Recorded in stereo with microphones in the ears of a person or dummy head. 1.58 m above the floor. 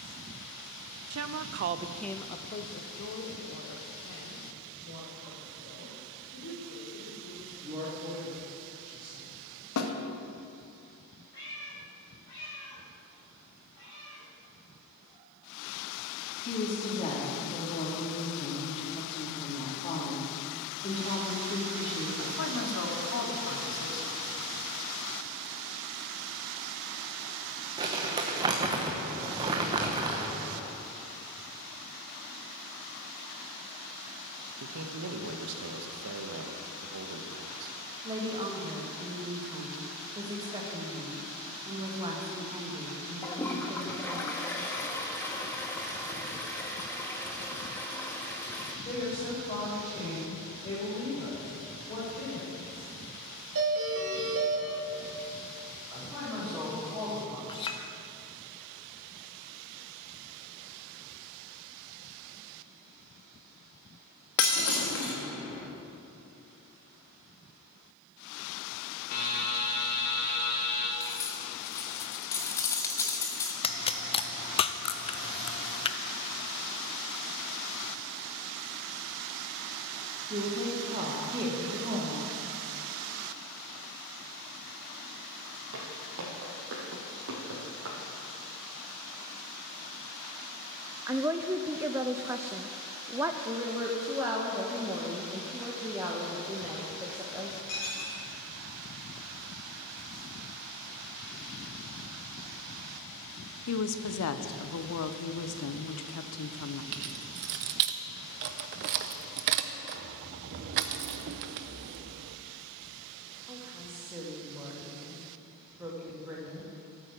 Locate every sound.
1.1 s a woman speaking: 80° right, 0.9 m; by 7.5 s 60° left (ahead or behind), 6 m
7.6 s a man speaking: 15° right (ahead or behind), 2.5 m
9.8 s a snare drum: 75° left (ahead or behind), 1.9 m
11.3 s a cat meowing: 15° left (ahead or behind), 5 m
16.4 s a woman speaking: 40° left (ahead or behind), 3 m
22.2 s a man speaking: 70° left (ahead or behind), 3 m
27.8 s crumpling: 25° right (ahead or behind), 1.1 m
34.5 s a man speaking: 75° right (ahead or behind), 1.3 m
38.0 s a woman speaking: 25° right (ahead or behind), 1.8 m
43.2 s a toilet flushing: 15° left (ahead or behind), 1.2 m
48.9 s a woman speaking: 25° left (ahead or behind), 6.5 m
53.5 s a doorbell: 75° right (ahead or behind), 3.5 m
55.9 s a man speaking: 10° right (ahead or behind), 5 m
57.5 s a clink: 30° left (ahead or behind), 0.9 m
64.4 s breaking glass: 40° left (ahead or behind), 1.3 m
69.1 s a buzzer: 40° left (ahead or behind), 1.4 m
71.0 s cutlery clinking: 15° left (ahead or behind), 1.1 m
73.6 s a pop: 25° left (ahead or behind), 0.5 m
80.3 s a woman speaking: 25° right (ahead or behind), 1.6 m
85.7 s footsteps: 55° right (ahead or behind), 3 m; by 88.0 s 65° right (ahead or behind), 4 m
91.1 s a woman speaking: 10° right (ahead or behind), 0.6 m
93.5 s a woman speaking: 10° right (ahead or behind), 1.6 m
97.7 s dishes clattering: 75° left (ahead or behind), 6 m
103.7 s a woman speaking: 70° left (ahead or behind), 1.0 m
106.9 s keys jangling: 45° right (ahead or behind), 0.6 m
113.5 s a woman speaking: 15° right (ahead or behind), 3 m